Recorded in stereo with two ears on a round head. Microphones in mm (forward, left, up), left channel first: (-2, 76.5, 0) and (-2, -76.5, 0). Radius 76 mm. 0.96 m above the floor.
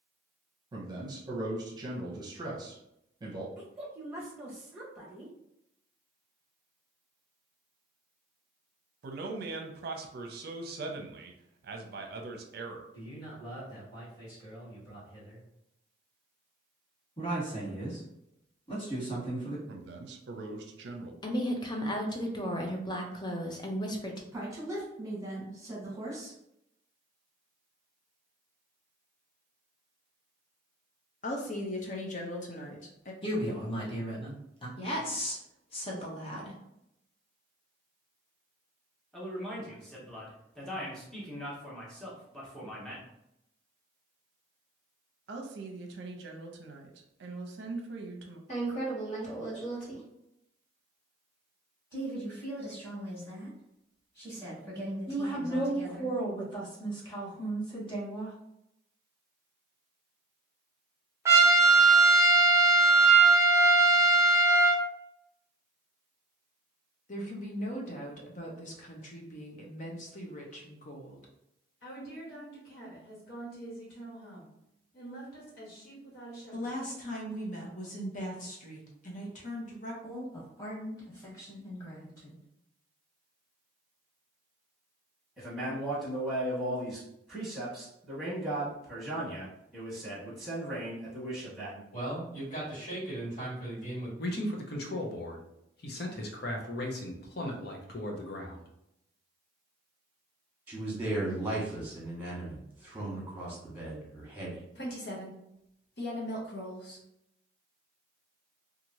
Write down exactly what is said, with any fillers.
From thence arose general distress, involved. I think you must know somebody. For no man prospers so suddenly as by others' error. Do you not love that white-faced girl you brought hither? What I say is, let's do something for the... From thence arose general. Emmy had come out into the door in her black clothes and whispered to... Try to lift me then, said the horse. I'll see the Attorney General tonight. You be on, my dear Edna. Not yes, said the lad. I will remind you, said Blood, that I am speaking not for myself, but for my men. I'll see the Attorney General tonight, and will send for you tomorrow. An incredible mental agility. David, you feel it as strongly as that? She said, forgetting the tea. You have no altogether. Quarrel with us, Miss Calhoun, said Dengwa. There can be no doubt about this country being immensely rich in gold. Our dear Doctor Cabot has gone to his eternal home and left us as sheep without a shepherd. The last time we met was in Bath Street, and I turned to record of ardent affection and gratitude. If a man walked in the way of all these precepts, the rain god Parjanya, it was said, would send rain at the wish of that. Well, you've got to shake it in time for the game with... Reaching for the control board, he sent his craft racing plummet-like toward the ground. She was there, lifeless and inanimate, thrown across the bed, her head. twenty-seven. Vienna milk rolls.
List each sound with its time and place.
0.7 s a man speaking: 25° right (ahead or behind), 0.9 m
3.6 s a woman speaking: 5° right (ahead or behind), 1.1 m
9.0 s a man speaking: 60° right (ahead or behind), 0.6 m
12.9 s a man speaking: 20° left (ahead or behind), 1.7 m
17.2 s a man speaking: 30° left (ahead or behind), 1.6 m
19.7 s a man speaking: 70° right (ahead or behind), 0.6 m
21.2 s a woman speaking: 25° left (ahead or behind), 0.5 m
24.3 s a woman speaking: 20° right (ahead or behind), 1.1 m
31.2 s a woman speaking: 45° left (ahead or behind), 0.6 m
33.2 s a man speaking: 30° left (ahead or behind), 0.9 m
34.8 s a woman speaking: 35° left (ahead or behind), 0.7 m
39.1 s a man speaking: 5° left (ahead or behind), 1.0 m
45.3 s a woman speaking: 70° right (ahead or behind), 0.6 m
48.5 s a woman speaking: 45° left (ahead or behind), 1.6 m
51.9 s a woman speaking: 15° left (ahead or behind), 1.7 m
55.1 s a woman speaking: 30° left (ahead or behind), 1.1 m
61.2 s a trumpet: 15° right (ahead or behind), 0.7 m
67.1 s a woman speaking: 45° left (ahead or behind), 0.7 m
71.8 s a woman speaking: 60° left (ahead or behind), 1.6 m
76.5 s a woman speaking: 50° left (ahead or behind), 0.9 m
80.0 s a woman speaking: 20° left (ahead or behind), 1.4 m
85.4 s a man speaking: centre (ahead or behind), 1.3 m
91.9 s a man speaking: 50° left (ahead or behind), 1.9 m
94.2 s a man speaking: 65° left (ahead or behind), 0.7 m
100.7 s a man speaking: 10° right (ahead or behind), 1.3 m
104.8 s a woman speaking: 65° left (ahead or behind), 0.9 m